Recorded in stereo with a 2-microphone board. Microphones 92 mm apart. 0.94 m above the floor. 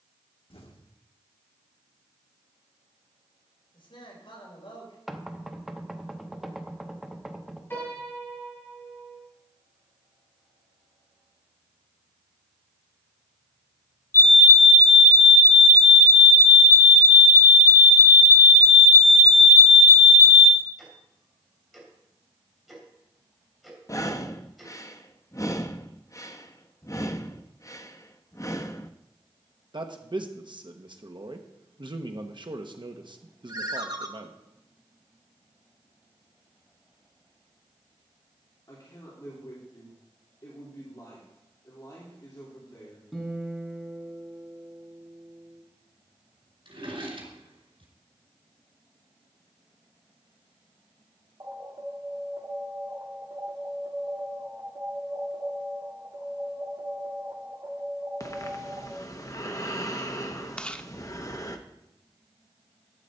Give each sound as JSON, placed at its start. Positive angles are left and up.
{"t": 0.5, "sound": "an explosion", "side_deg": 70, "distance_m": 1.2}
{"t": 3.7, "sound": "a man speaking", "side_deg": 70, "distance_m": 3.5}
{"t": 5.1, "sound": "knocking", "side_deg": -5, "distance_m": 0.9}
{"t": 7.7, "sound": "a piano", "side_deg": 25, "distance_m": 6.5}
{"t": 14.1, "sound": "a fire alarm", "side_deg": 35, "distance_m": 1.7}
{"t": 20.8, "sound": "ticking", "side_deg": 0, "distance_m": 3.5}
{"t": 23.9, "sound": "breathing", "side_deg": 35, "distance_m": 0.6}
{"t": 29.7, "sound": "a man speaking", "side_deg": -55, "distance_m": 1.2}
{"t": 33.5, "sound": "a ringtone", "side_deg": -50, "distance_m": 1.2}
{"t": 38.7, "sound": "a man speaking", "side_deg": 45, "distance_m": 3.0}
{"t": 43.1, "sound": "a guitar", "side_deg": -5, "distance_m": 3.0}
{"t": 46.6, "sound": "a drawer", "side_deg": -70, "distance_m": 3.5}
{"t": 51.4, "sound": "an alarm", "side_deg": -45, "distance_m": 2.0}
{"t": 58.2, "sound": "breathing", "side_deg": 35, "distance_m": 0.9}
{"t": 60.6, "sound": "chewing", "side_deg": 10, "distance_m": 0.6}